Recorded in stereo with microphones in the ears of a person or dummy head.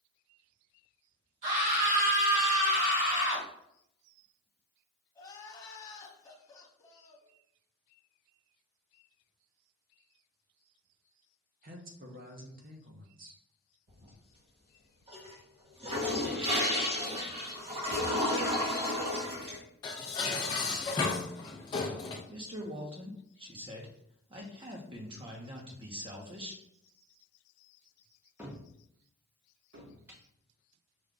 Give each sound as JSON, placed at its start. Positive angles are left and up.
{"t": 1.4, "sound": "a scream", "side_deg": -45, "distance_m": 1.5}
{"t": 5.2, "sound": "crying", "side_deg": 20, "distance_m": 0.9}
{"t": 11.6, "sound": "a man speaking", "side_deg": -45, "distance_m": 0.7}
{"t": 13.9, "sound": "a toilet flushing", "side_deg": -25, "distance_m": 0.8}
{"t": 19.8, "sound": "dishes clattering", "side_deg": 20, "distance_m": 0.6}
{"t": 22.3, "sound": "a man speaking", "side_deg": -30, "distance_m": 0.8}
{"t": 28.4, "sound": "a cupboard door", "side_deg": -10, "distance_m": 0.7}
{"t": 29.7, "sound": "a cupboard door", "side_deg": -60, "distance_m": 1.2}